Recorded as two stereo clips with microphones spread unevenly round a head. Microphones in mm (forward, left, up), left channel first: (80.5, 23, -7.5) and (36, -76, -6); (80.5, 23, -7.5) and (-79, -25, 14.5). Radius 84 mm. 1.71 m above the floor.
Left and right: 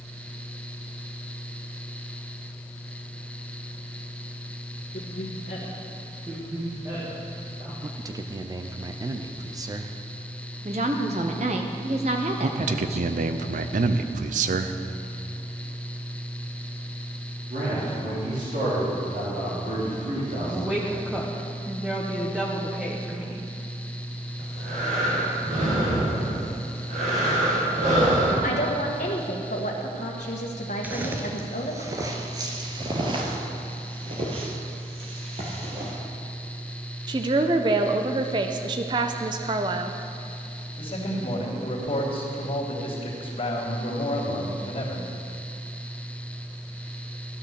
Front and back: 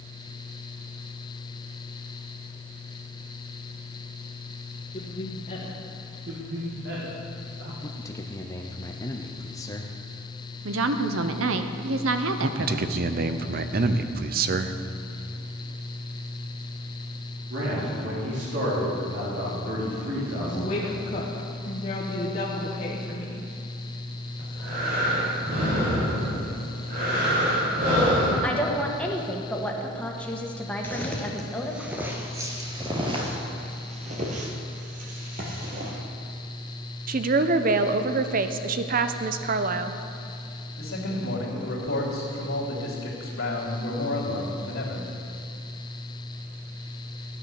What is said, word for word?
Hoping to give me a name for my enemy, please, sir. When John comes home at night, he has not had that Hoping privilege. to give me a name for my enemy, please, sir. Grant, when he started, had about thirty-three thousand. Wait for the cook, and there'll be the double to pay for me. I don't want anything but what Papa chooses to buy for me of his own accord. She drew her veil over her face as she passed Miss Carlyle. The second morning, the reports from all the districts round were more alarming than ever.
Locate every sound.
4.9 s a man speaking: 70° left, 1.6 m
6.3 s a man speaking: 175° left, 2.0 m
7.8 s a man speaking: 55° right, 0.7 m
10.7 s a woman speaking: 170° right, 0.9 m
12.4 s a man speaking: 125° right, 0.8 m
17.5 s a man speaking: 145° right, 3.5 m
20.5 s a woman speaking: 35° right, 1.4 m
24.4 s breathing: 125° right, 6 m
28.4 s a woman speaking: 100° left, 1.5 m
30.8 s footsteps: 60° right, 1.8 m; by 35.9 s 145° right, 3.5 m
37.1 s a woman speaking: 160° right, 0.7 m
40.8 s a man speaking: 30° left, 3 m